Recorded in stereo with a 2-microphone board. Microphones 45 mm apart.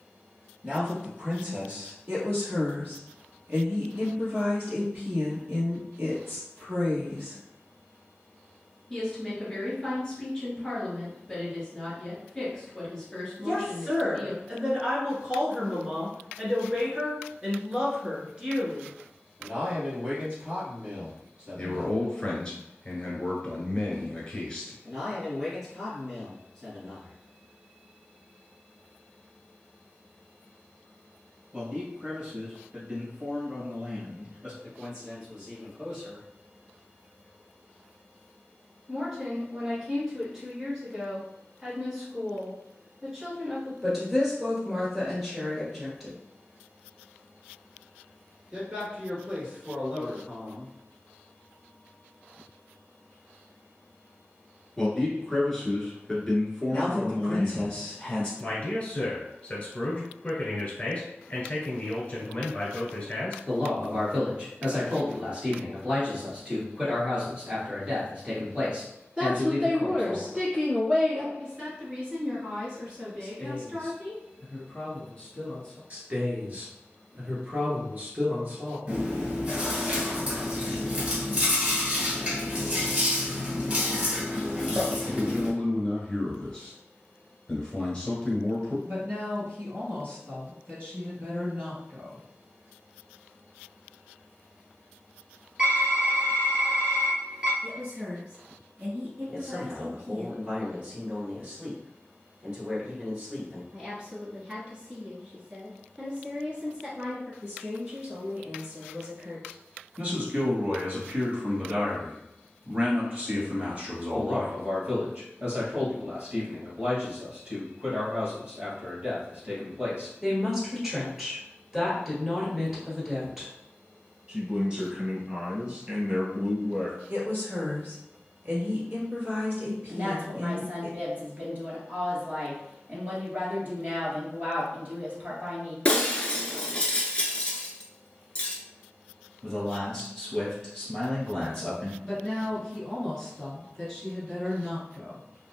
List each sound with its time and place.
0.6 s a man speaking: 35° right (ahead or behind), 1.9 m
2.1 s a woman speaking: 55° right (ahead or behind), 1.7 m
8.9 s a woman speaking: 10° left (ahead or behind), 1.5 m
13.4 s a woman speaking: 20° right (ahead or behind), 1.1 m
19.4 s a man speaking: 35° right (ahead or behind), 1.8 m
21.6 s a man speaking: 20° left (ahead or behind), 1.1 m
24.8 s a man speaking: 5° left (ahead or behind), 1.7 m
31.5 s a man speaking: 30° right (ahead or behind), 1.8 m
34.6 s a man speaking: 10° right (ahead or behind), 1.8 m
38.9 s a woman speaking: 10° right (ahead or behind), 1.5 m
43.8 s a woman speaking: 5° right (ahead or behind), 1.5 m
48.5 s a man speaking: 30° right (ahead or behind), 1.9 m
54.8 s a man speaking: centre (ahead or behind), 1.1 m
56.7 s a man speaking: 20° left (ahead or behind), 1.1 m
58.4 s a man speaking: 30° left (ahead or behind), 1.4 m
63.5 s a man speaking: 25° right (ahead or behind), 1.5 m
69.2 s a woman speaking: 20° right (ahead or behind), 1.5 m
71.4 s a woman speaking: 25° right (ahead or behind), 1.7 m
73.2 s a man speaking: 15° left (ahead or behind), 1.3 m
75.9 s a man speaking: 35° right (ahead or behind), 1.2 m
78.9 s chewing: 30° right (ahead or behind), 1.4 m
85.1 s a man speaking: 25° left (ahead or behind), 1.2 m
88.8 s a woman speaking: 45° right (ahead or behind), 1.8 m
95.6 s typing on a keyboard: 20° right (ahead or behind), 1.6 m
97.6 s a woman speaking: 30° right (ahead or behind), 1.7 m
99.3 s a man speaking: 30° right (ahead or behind), 1.4 m
103.7 s a woman speaking: 20° right (ahead or behind), 1.3 m
107.4 s a woman speaking: 40° right (ahead or behind), 1.8 m
110.0 s a man speaking: 35° right (ahead or behind), 1.3 m
114.1 s a man speaking: 40° right (ahead or behind), 1.9 m
120.2 s a woman speaking: 5° right (ahead or behind), 1.5 m
124.3 s a man speaking: 30° right (ahead or behind), 1.5 m
127.1 s a woman speaking: 45° right (ahead or behind), 1.7 m
129.9 s a woman speaking: 40° right (ahead or behind), 1.3 m
135.8 s breaking glass: 25° left (ahead or behind), 0.7 m
139.4 s a man speaking: 5° left (ahead or behind), 1.4 m
142.0 s a woman speaking: 10° left (ahead or behind), 1.4 m